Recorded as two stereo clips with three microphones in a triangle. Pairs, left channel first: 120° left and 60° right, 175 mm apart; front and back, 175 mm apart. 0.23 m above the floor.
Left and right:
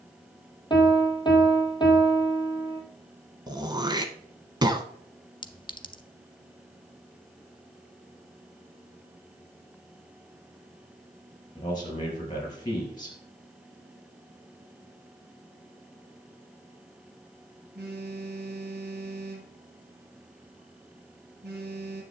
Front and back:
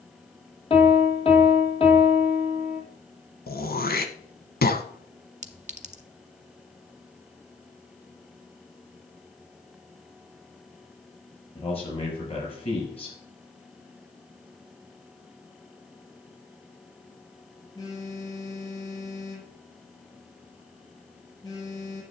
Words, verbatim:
Also made for better feeds.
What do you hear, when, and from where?
0.7 s a piano: 55° left, 1.8 m
3.5 s throat clearing: straight ahead, 0.9 m
5.4 s a clink: 170° left, 0.7 m
11.6 s a man speaking: 55° left, 5.5 m
17.8 s a phone buzzing: 70° right, 2.5 m